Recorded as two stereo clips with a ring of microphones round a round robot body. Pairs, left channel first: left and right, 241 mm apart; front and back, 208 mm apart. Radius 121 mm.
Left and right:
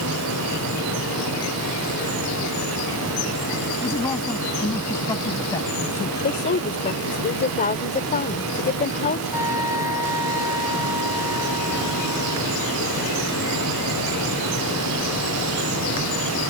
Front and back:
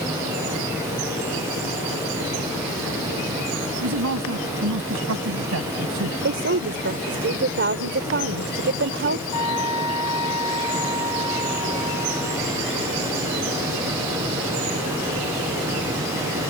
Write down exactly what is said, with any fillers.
They say these buckets feed to thousands of farmers to give them health.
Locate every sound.
3.8 s a man speaking: 170° left
6.2 s a woman speaking: 150° left
9.3 s a trumpet: 10° right